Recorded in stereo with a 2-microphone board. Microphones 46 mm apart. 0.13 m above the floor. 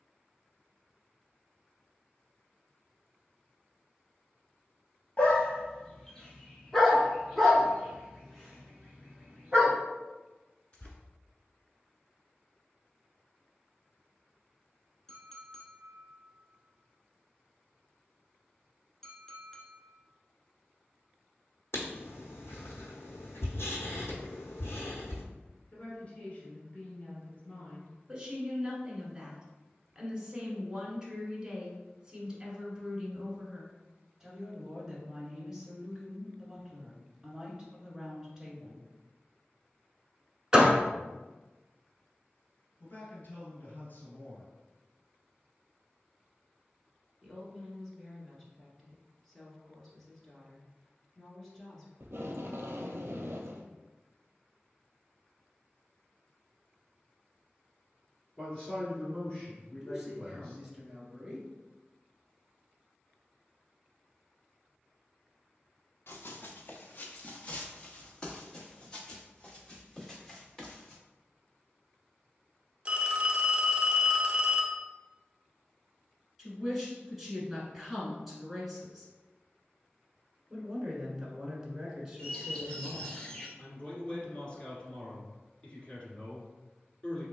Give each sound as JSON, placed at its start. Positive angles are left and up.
{"t": 5.2, "sound": "a dog barking", "side_deg": 35, "distance_m": 0.7}
{"t": 10.7, "sound": "tearing paper", "side_deg": 25, "distance_m": 1.2}
{"t": 15.1, "sound": "a clink", "side_deg": 10, "distance_m": 0.8}
{"t": 21.7, "sound": "writing", "side_deg": 80, "distance_m": 1.0}
{"t": 25.7, "sound": "a woman speaking", "side_deg": 35, "distance_m": 2.0}
{"t": 28.1, "sound": "a woman speaking", "side_deg": -20, "distance_m": 1.1}
{"t": 34.2, "sound": "a woman speaking", "side_deg": -15, "distance_m": 1.2}
{"t": 40.5, "sound": "a door slam", "side_deg": -20, "distance_m": 0.8}
{"t": 42.8, "sound": "a man speaking", "side_deg": 45, "distance_m": 1.7}
{"t": 47.2, "sound": "a woman speaking", "side_deg": 5, "distance_m": 1.5}
{"t": 52.0, "sound": "tape being pulled", "side_deg": -75, "distance_m": 0.5}
{"t": 58.4, "sound": "a man speaking", "side_deg": 15, "distance_m": 1.9}
{"t": 59.7, "sound": "a man speaking", "side_deg": -10, "distance_m": 1.6}
{"t": 66.1, "sound": "running footsteps", "side_deg": 70, "distance_m": 0.8}
{"t": 72.8, "sound": "a phone ringing", "side_deg": -25, "distance_m": 0.7}
{"t": 76.4, "sound": "a woman speaking", "side_deg": -5, "distance_m": 1.3}
{"t": 80.5, "sound": "a man speaking", "side_deg": -15, "distance_m": 1.1}
{"t": 82.2, "sound": "a bird", "side_deg": 20, "distance_m": 0.9}
{"t": 83.6, "sound": "a man speaking", "side_deg": 20, "distance_m": 1.7}